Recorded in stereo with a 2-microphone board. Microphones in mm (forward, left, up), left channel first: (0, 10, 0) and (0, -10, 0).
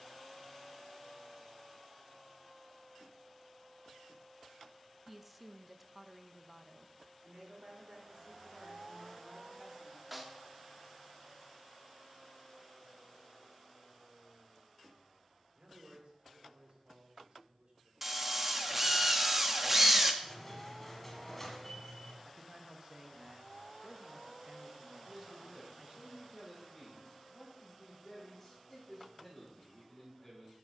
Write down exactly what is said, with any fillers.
He assumed a tottering bravado. You may go back to breakfast with Dolores and make one of the customers. In other words, I don't always follow distinguished things. I can't help saying that there's a lot of family connection. Mister Duquette, can you tell us please, what is the very stiffest penalty in an error's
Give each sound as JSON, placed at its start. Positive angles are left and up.
{"t": 5.1, "sound": "a woman speaking", "side_deg": -5, "distance_m": 0.6}
{"t": 7.2, "sound": "a woman speaking", "side_deg": -50, "distance_m": 2.5}
{"t": 10.1, "sound": "a snare drum", "side_deg": -5, "distance_m": 0.8}
{"t": 15.6, "sound": "a man speaking", "side_deg": -55, "distance_m": 2.0}
{"t": 18.0, "sound": "a drill", "side_deg": -10, "distance_m": 0.7}
{"t": 20.2, "sound": "a squeak", "side_deg": 15, "distance_m": 1.5}
{"t": 22.2, "sound": "a man speaking", "side_deg": -30, "distance_m": 1.1}
{"t": 25.0, "sound": "a man speaking", "side_deg": 15, "distance_m": 3.5}